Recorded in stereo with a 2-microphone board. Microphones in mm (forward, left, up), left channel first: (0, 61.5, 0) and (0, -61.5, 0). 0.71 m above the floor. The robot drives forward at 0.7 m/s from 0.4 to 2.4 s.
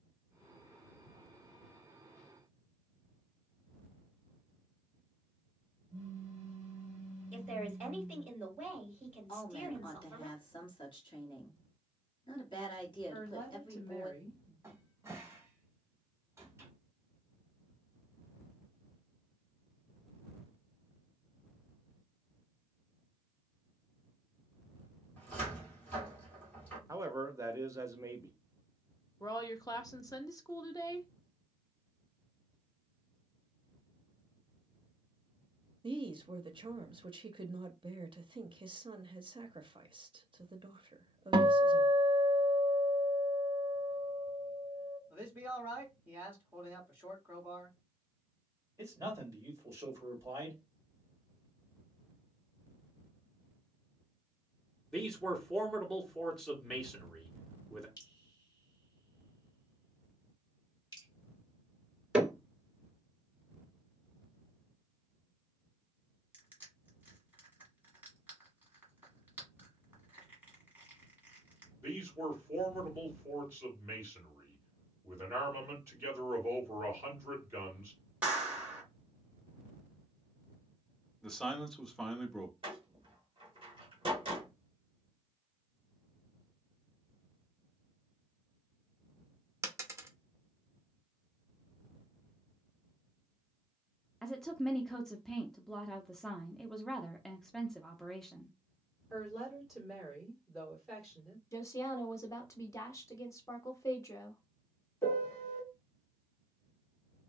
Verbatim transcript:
If there is anything in the way, he can All steer men ought himself to around. have some such training. Not a bad idea to Are put likely every to boy. marry. However, that is as may be. Were all your class in Sunday school today? These were the charms which he could not bear to think his son had sacrificed to the daughter of Missus Miller. Will this be all right? He asked, holding up a short crowbar. It's nothing, the youthful chauffeur replied. These were formidable forts of masonry, with These were formidable forts of masonry, with an armament together of over a hundred guns. The silence was finally broken. As it took many coats of paint to blot out the sign, it was rather an expensive operation. Her letter to Mary, though affectionate, Josiana was about to be dashed against Sparkle Phaedro.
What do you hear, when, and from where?
5.9 s a pop: 15° right (ahead or behind), 2.5 m
7.3 s a woman speaking: 15° right (ahead or behind), 2.5 m
9.3 s a woman speaking: 40° left (ahead or behind), 1.6 m
13.1 s a woman speaking: 20° left (ahead or behind), 1.6 m
14.6 s a cupboard door: 20° right (ahead or behind), 0.9 m
25.2 s a cupboard door: 15° left (ahead or behind), 2 m
26.9 s a man speaking: 25° right (ahead or behind), 0.5 m
29.2 s a woman speaking: 30° left (ahead or behind), 0.5 m
35.8 s a woman speaking: 40° right (ahead or behind), 0.6 m
41.3 s a guitar: 40° right (ahead or behind), 0.6 m
45.1 s a man speaking: 20° right (ahead or behind), 1.5 m
48.8 s a man speaking: 25° right (ahead or behind), 2 m
54.9 s a man speaking: 5° left (ahead or behind), 1.5 m
58.0 s dripping: 35° left (ahead or behind), 1.1 m
62.1 s hammering: 5° right (ahead or behind), 2.5 m
66.3 s crushing: 15° right (ahead or behind), 1.4 m
71.8 s a man speaking: 25° right (ahead or behind), 2.5 m
78.2 s a clap: 10° right (ahead or behind), 1.9 m
81.2 s a man speaking: 5° left (ahead or behind), 0.9 m
82.6 s a door slam: 45° right (ahead or behind), 1.4 m
89.6 s a dropped coin: 25° right (ahead or behind), 0.6 m
94.2 s a woman speaking: 5° left (ahead or behind), 0.6 m
99.1 s a woman speaking: centre (ahead or behind), 2 m
101.5 s a woman speaking: 25° left (ahead or behind), 0.6 m
105.0 s a piano: 20° left (ahead or behind), 1.3 m